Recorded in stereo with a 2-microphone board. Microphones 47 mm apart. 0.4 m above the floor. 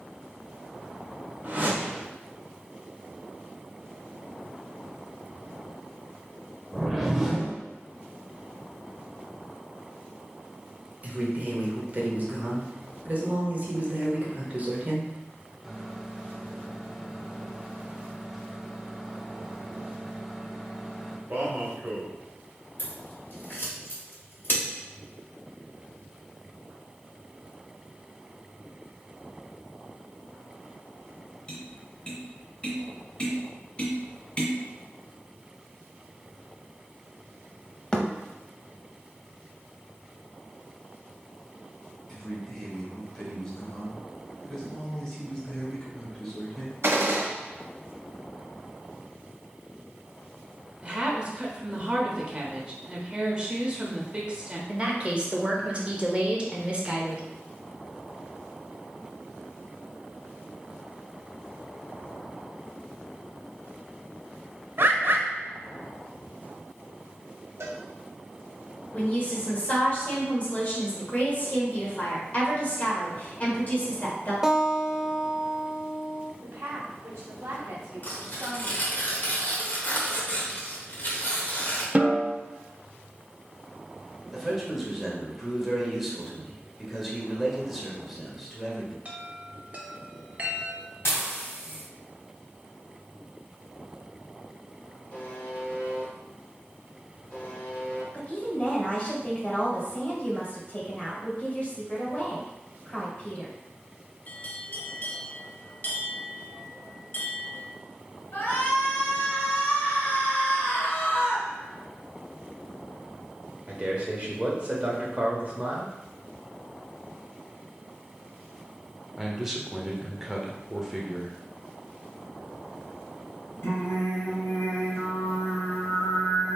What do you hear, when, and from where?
1.4 s a whoosh: 35° right (ahead or behind), 0.8 m
6.7 s a whoosh: 5° right (ahead or behind), 0.7 m
11.0 s a man speaking: 35° right (ahead or behind), 1.1 m
15.6 s a microwave: 5° right (ahead or behind), 0.7 m
21.3 s a man speaking: 45° right (ahead or behind), 1.2 m
22.8 s scissors: 50° left (ahead or behind), 1.9 m
31.5 s tapping: 25° left (ahead or behind), 1.9 m
37.9 s a thud: 20° left (ahead or behind), 0.7 m
42.1 s a man speaking: 10° left (ahead or behind), 2.0 m
46.8 s a gunshot: 65° right (ahead or behind), 1.1 m
50.8 s a woman speaking: 25° right (ahead or behind), 1.1 m
54.7 s a woman speaking: 25° right (ahead or behind), 0.9 m
64.8 s a bird: 55° right (ahead or behind), 0.5 m
67.6 s a cowbell: 70° right (ahead or behind), 0.9 m
68.9 s a woman speaking: 35° left (ahead or behind), 1.7 m
74.4 s a guitar: 10° right (ahead or behind), 0.6 m
76.4 s a woman speaking: 55° right (ahead or behind), 1.6 m
78.0 s tearing paper: 40° left (ahead or behind), 1.0 m
82.0 s a snare drum: 25° right (ahead or behind), 0.6 m
84.3 s a man speaking: 5° right (ahead or behind), 1.2 m
89.0 s a chime: 35° right (ahead or behind), 0.7 m
91.0 s dishes clattering: 70° left (ahead or behind), 2 m
95.1 s a buzzer: 30° left (ahead or behind), 1.7 m
98.1 s a woman speaking: 30° left (ahead or behind), 1.5 m
104.3 s a bell: 45° left (ahead or behind), 0.6 m
108.3 s a shout: 50° left (ahead or behind), 1.9 m
113.7 s a man speaking: 30° right (ahead or behind), 1.1 m
119.2 s a man speaking: 10° right (ahead or behind), 0.8 m
123.6 s singing: 70° left (ahead or behind), 1.6 m